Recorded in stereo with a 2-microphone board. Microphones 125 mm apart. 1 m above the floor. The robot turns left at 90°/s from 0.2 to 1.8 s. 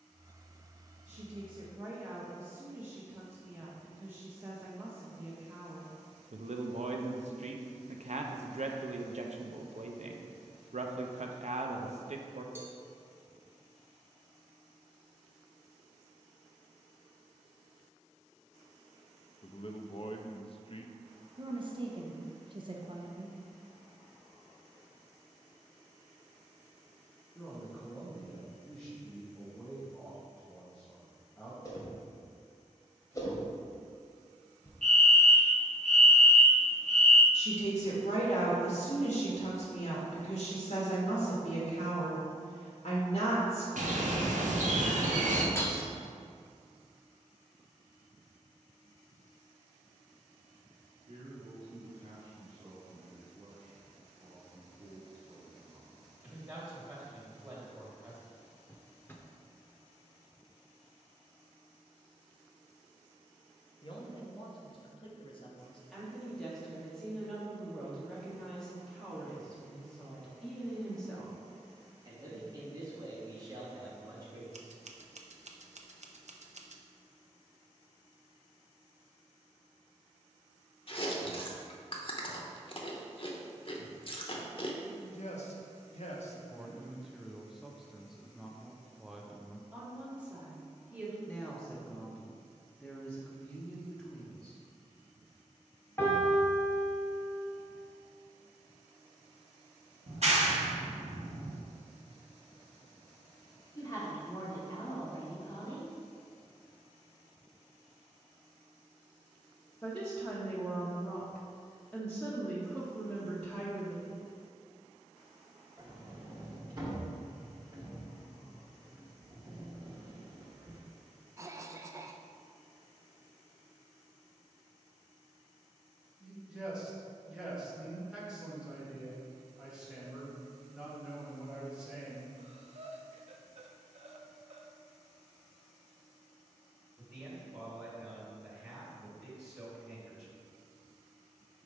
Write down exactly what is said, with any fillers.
She takes it right out as soon as she tucks me up because she says I mustn't be a coward. With little boys in the street, a cat is a dreadfully objectionable plaything, roughly cut out of a stiff fur. With little boys in the street. You are mistaken, she said quietly. You're on the Columbia. You should be away off the Florida side. Out there. She takes it right out as soon as she tucks me up because she says I mustn't be a coward. I'm not Here, Wilson detached himself from the reflection while he pulled slightly on. I think that's the question of what is more impressive. The only thing wanting to complete the resemblance. Anthony Dexter had seen enough of the world to recognize cowardice when he saw it, even in himself. And living in this way, we shall have much grace. Yes, yes. For an immaterial substance is not multiplied unless... On one side. Here. Now, said Pompey, there is a communion between us. You haven't ignored the owl, have you, Connie? By this time they were on the rock, and suddenly Hook remembered Tiger Lily. Yes, yes, the excellent idea, I stammered, not knowing what I was saying. With the empty bottle, I found the half of a big silk handkerchief.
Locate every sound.
1.1 s a woman speaking: 95° right, 0.8 m; by 6.0 s 160° right, 0.8 m
6.3 s a man speaking: 65° right (ahead or behind), 0.6 m
12.6 s a cowbell: 20° right (ahead or behind), 0.8 m
19.4 s a man speaking: 50° left (ahead or behind), 0.5 m
21.4 s a woman speaking: 40° right (ahead or behind), 0.8 m
27.4 s a man speaking: 5° left (ahead or behind), 1.2 m
31.6 s a whoosh: 30° left (ahead or behind), 1.6 m
34.8 s a fire alarm: 5° left (ahead or behind), 1.2 m
37.3 s a woman speaking: 70° left (ahead or behind), 1.3 m
43.8 s a bird: 80° right, 1.0 m
45.5 s breaking glass: 20° left (ahead or behind), 0.8 m
51.1 s a man speaking: 65° right (ahead or behind), 1.9 m
56.2 s a man speaking: 20° right (ahead or behind), 1.5 m
58.7 s a drawer: 15° left (ahead or behind), 0.6 m
63.8 s a man speaking: 40° left (ahead or behind), 1.1 m
65.9 s a woman speaking: 5° left (ahead or behind), 1.8 m
72.0 s a man speaking: 30° right (ahead or behind), 2.0 m
74.5 s scissors: 65° right (ahead or behind), 0.5 m
80.9 s chewing: 45° left (ahead or behind), 0.8 m
84.8 s a man speaking: 65° left (ahead or behind), 1.0 m
86.5 s a man speaking: centre (ahead or behind), 0.6 m
89.7 s a woman speaking: 15° right (ahead or behind), 2 m
91.3 s a woman speaking: 5° left (ahead or behind), 0.8 m
96.0 s a piano: 20° left (ahead or behind), 1.5 m
100.1 s a clap: 60° right (ahead or behind), 1.2 m
103.8 s a woman speaking: 25° left (ahead or behind), 2 m
109.8 s a woman speaking: 10° left (ahead or behind), 0.8 m
115.8 s a sliding door: 30° right (ahead or behind), 1.2 m
121.4 s a cough: 25° right (ahead or behind), 0.5 m
126.2 s a man speaking: 5° right (ahead or behind), 1.8 m
132.4 s breathing: 55° right (ahead or behind), 0.5 m
137.0 s a man speaking: 20° right (ahead or behind), 1.4 m